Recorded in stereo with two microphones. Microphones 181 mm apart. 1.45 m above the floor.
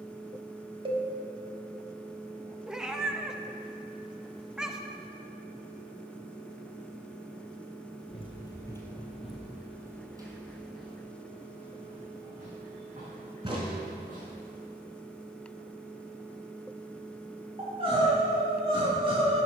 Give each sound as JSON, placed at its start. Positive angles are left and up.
{"t": 0.8, "sound": "a cowbell", "side_deg": -30, "distance_m": 1.3}
{"t": 2.7, "sound": "a cat meowing", "side_deg": -5, "distance_m": 0.8}
{"t": 8.1, "sound": "running footsteps", "side_deg": 35, "distance_m": 2.0}
{"t": 13.4, "sound": "a crack", "side_deg": -30, "distance_m": 4.0}
{"t": 17.6, "sound": "crying", "side_deg": -30, "distance_m": 2.5}